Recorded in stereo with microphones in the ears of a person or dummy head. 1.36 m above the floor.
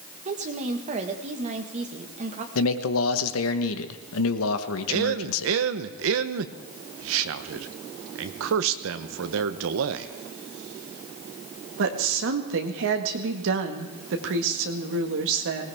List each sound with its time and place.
0.2 s a woman speaking: 40° right (ahead or behind), 1.6 m
2.5 s a man speaking: 80° left, 1.2 m
4.9 s a man speaking: 75° right (ahead or behind), 0.9 m
11.8 s a woman speaking: 70° right (ahead or behind), 1.6 m